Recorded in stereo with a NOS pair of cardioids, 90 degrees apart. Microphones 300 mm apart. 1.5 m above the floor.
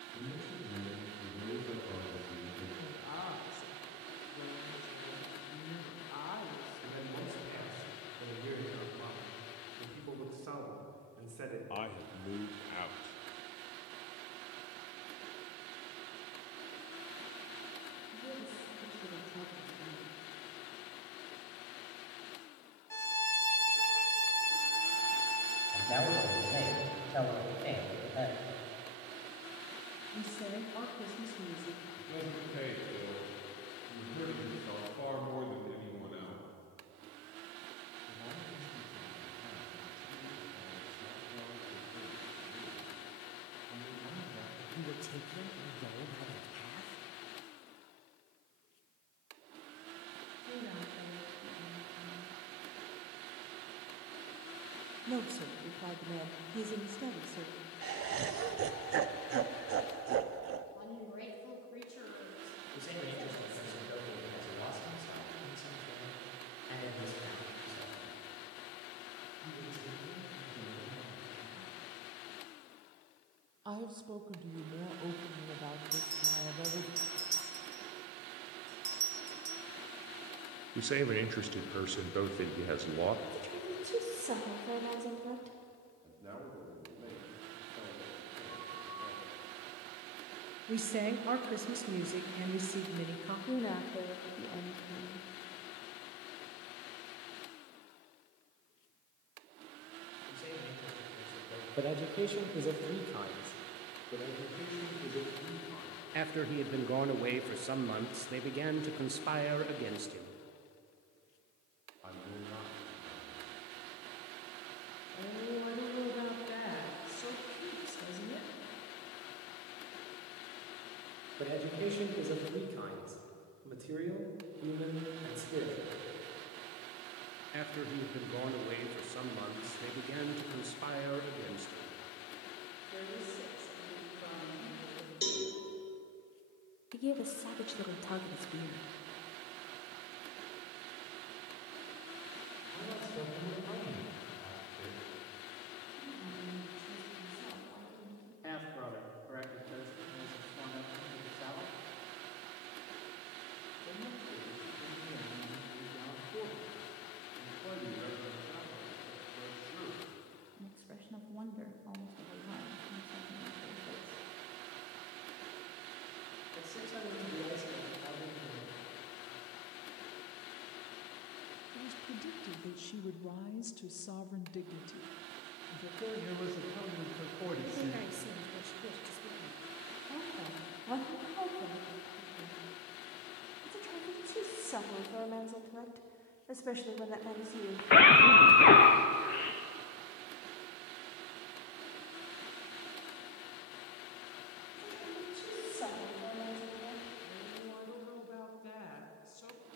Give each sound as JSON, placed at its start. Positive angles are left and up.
{"t": 0.1, "sound": "a man speaking", "azimuth_deg": 15, "distance_m": 3.5}
{"t": 2.8, "sound": "a woman speaking", "azimuth_deg": 50, "distance_m": 1.0}
{"t": 6.8, "sound": "a man speaking", "azimuth_deg": -60, "distance_m": 1.7}
{"t": 11.7, "sound": "a man speaking", "azimuth_deg": 25, "distance_m": 0.6}
{"t": 18.1, "sound": "a woman speaking", "azimuth_deg": 20, "distance_m": 1.8}
{"t": 22.9, "sound": "a violin", "azimuth_deg": 10, "distance_m": 1.4}
{"t": 25.7, "sound": "a man speaking", "azimuth_deg": 15, "distance_m": 3.5}
{"t": 30.1, "sound": "a woman speaking", "azimuth_deg": 25, "distance_m": 2.5}
{"t": 32.0, "sound": "a man speaking", "azimuth_deg": 35, "distance_m": 1.6}
{"t": 38.1, "sound": "a man speaking", "azimuth_deg": -15, "distance_m": 2.0}
{"t": 44.7, "sound": "a man speaking", "azimuth_deg": 60, "distance_m": 0.7}
{"t": 50.4, "sound": "a woman speaking", "azimuth_deg": -50, "distance_m": 1.0}
{"t": 55.1, "sound": "a woman speaking", "azimuth_deg": -20, "distance_m": 0.7}
{"t": 57.8, "sound": "laughter", "azimuth_deg": -50, "distance_m": 0.6}
{"t": 60.8, "sound": "a woman speaking", "azimuth_deg": 65, "distance_m": 2.5}
{"t": 62.7, "sound": "a man speaking", "azimuth_deg": 45, "distance_m": 2.0}
{"t": 69.4, "sound": "a man speaking", "azimuth_deg": 25, "distance_m": 2.0}
{"t": 73.7, "sound": "a woman speaking", "azimuth_deg": -15, "distance_m": 0.7}
{"t": 75.9, "sound": "a bell", "azimuth_deg": -20, "distance_m": 0.6}
{"t": 80.8, "sound": "a man speaking", "azimuth_deg": -40, "distance_m": 0.6}
{"t": 83.3, "sound": "a woman speaking", "azimuth_deg": -25, "distance_m": 1.4}
{"t": 86.0, "sound": "a man speaking", "azimuth_deg": -15, "distance_m": 1.7}
{"t": 88.5, "sound": "a flute", "azimuth_deg": 35, "distance_m": 3.0}
{"t": 90.7, "sound": "a woman speaking", "azimuth_deg": -30, "distance_m": 0.7}
{"t": 93.5, "sound": "a woman speaking", "azimuth_deg": 15, "distance_m": 0.8}
{"t": 100.3, "sound": "a man speaking", "azimuth_deg": 30, "distance_m": 2.0}
{"t": 101.8, "sound": "a man speaking", "azimuth_deg": -15, "distance_m": 0.9}
{"t": 104.1, "sound": "a man speaking", "azimuth_deg": 5, "distance_m": 1.7}
{"t": 106.1, "sound": "a man speaking", "azimuth_deg": -35, "distance_m": 0.6}
{"t": 112.0, "sound": "a man speaking", "azimuth_deg": -10, "distance_m": 2.0}
{"t": 115.1, "sound": "a woman speaking", "azimuth_deg": 35, "distance_m": 1.3}
{"t": 121.4, "sound": "a man speaking", "azimuth_deg": -45, "distance_m": 1.6}
{"t": 127.5, "sound": "a man speaking", "azimuth_deg": -40, "distance_m": 0.9}
{"t": 132.9, "sound": "a woman speaking", "azimuth_deg": 35, "distance_m": 2.5}
{"t": 135.2, "sound": "a cowbell", "azimuth_deg": 30, "distance_m": 3.0}
{"t": 136.9, "sound": "a woman speaking", "azimuth_deg": 55, "distance_m": 0.7}
{"t": 142.7, "sound": "a man speaking", "azimuth_deg": 15, "distance_m": 3.0}
{"t": 146.0, "sound": "a woman speaking", "azimuth_deg": 15, "distance_m": 3.5}
{"t": 148.4, "sound": "a man speaking", "azimuth_deg": 10, "distance_m": 2.5}
{"t": 153.8, "sound": "a man speaking", "azimuth_deg": 15, "distance_m": 2.0}
{"t": 160.6, "sound": "a woman speaking", "azimuth_deg": -5, "distance_m": 1.6}
{"t": 166.6, "sound": "a man speaking", "azimuth_deg": 0, "distance_m": 2.0}
{"t": 171.7, "sound": "a woman speaking", "azimuth_deg": 50, "distance_m": 0.6}
{"t": 176.0, "sound": "a man speaking", "azimuth_deg": 0, "distance_m": 1.0}
{"t": 177.7, "sound": "a woman speaking", "azimuth_deg": -35, "distance_m": 0.8}
{"t": 180.1, "sound": "a woman speaking", "azimuth_deg": -5, "distance_m": 1.8}
{"t": 183.7, "sound": "a woman speaking", "azimuth_deg": 10, "distance_m": 1.0}
{"t": 187.8, "sound": "a scream", "azimuth_deg": 35, "distance_m": 0.5}
{"t": 194.7, "sound": "a woman speaking", "azimuth_deg": 15, "distance_m": 3.5}
{"t": 197.2, "sound": "a woman speaking", "azimuth_deg": 65, "distance_m": 1.4}